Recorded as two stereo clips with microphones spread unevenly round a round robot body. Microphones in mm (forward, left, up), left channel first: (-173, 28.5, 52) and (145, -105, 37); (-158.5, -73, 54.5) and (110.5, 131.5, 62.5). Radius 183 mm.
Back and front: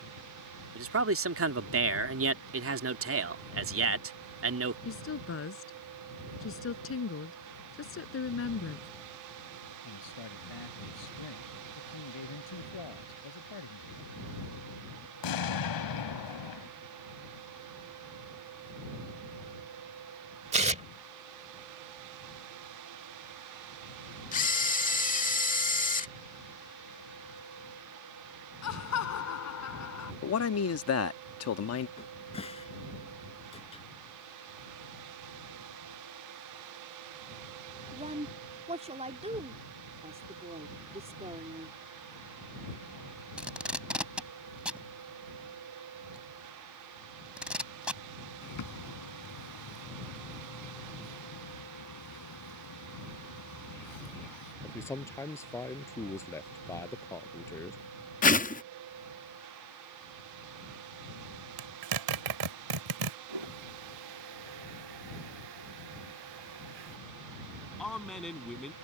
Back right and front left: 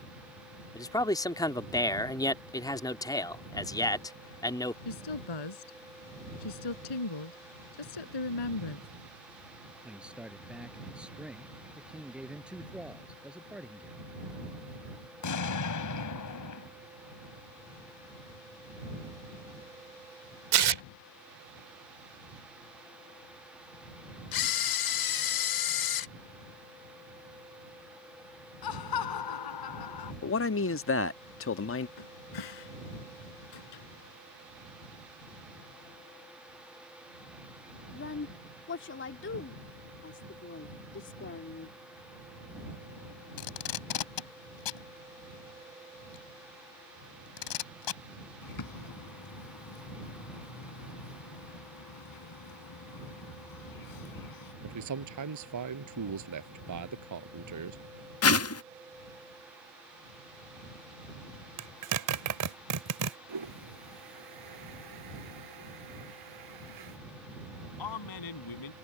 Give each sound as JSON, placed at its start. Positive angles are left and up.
{"t": 0.8, "sound": "a man speaking", "azimuth_deg": -65}
{"t": 4.8, "sound": "a woman speaking", "azimuth_deg": -150}
{"t": 9.8, "sound": "a man speaking", "azimuth_deg": 125}
{"t": 15.2, "sound": "an explosion", "azimuth_deg": -175}
{"t": 20.5, "sound": "tearing paper", "azimuth_deg": 50}
{"t": 24.3, "sound": "a camera shutter", "azimuth_deg": -135}
{"t": 28.6, "sound": "laughter", "azimuth_deg": -160}
{"t": 30.2, "sound": "a man speaking", "azimuth_deg": -175}
{"t": 32.0, "sound": "a cupboard door", "azimuth_deg": -130}
{"t": 37.9, "sound": "a woman speaking", "azimuth_deg": -90}
{"t": 43.4, "sound": "tape being pulled", "azimuth_deg": -110}
{"t": 48.4, "sound": "a bird", "azimuth_deg": -170}
{"t": 54.6, "sound": "a man speaking", "azimuth_deg": 75}
{"t": 58.2, "sound": "a whoosh", "azimuth_deg": -140}
{"t": 61.6, "sound": "a zipper", "azimuth_deg": 0}
{"t": 63.3, "sound": "a toilet flushing", "azimuth_deg": 0}
{"t": 67.8, "sound": "a man speaking", "azimuth_deg": -115}